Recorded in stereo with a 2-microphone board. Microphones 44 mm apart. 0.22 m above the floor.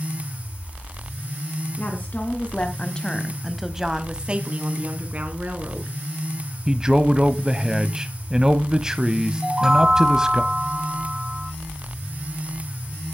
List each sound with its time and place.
1.8 s a woman speaking: 40° left (ahead or behind), 2.5 m; by 5.9 s 40° right (ahead or behind), 3.5 m
6.7 s a man speaking: 15° right (ahead or behind), 1.0 m
9.4 s a chime: 15° right (ahead or behind), 1.1 m